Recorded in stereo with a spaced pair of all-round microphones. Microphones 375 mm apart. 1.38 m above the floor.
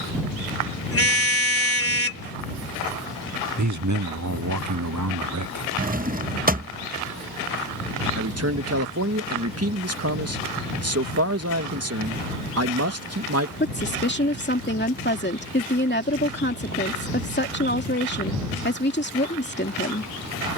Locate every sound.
0.9 s a car horn: 35° left (ahead or behind)
3.6 s a man speaking: 50° right (ahead or behind)
5.8 s a drawer: 25° right (ahead or behind)
8.2 s a man speaking: 40° right (ahead or behind)
13.6 s a woman speaking: 30° left (ahead or behind)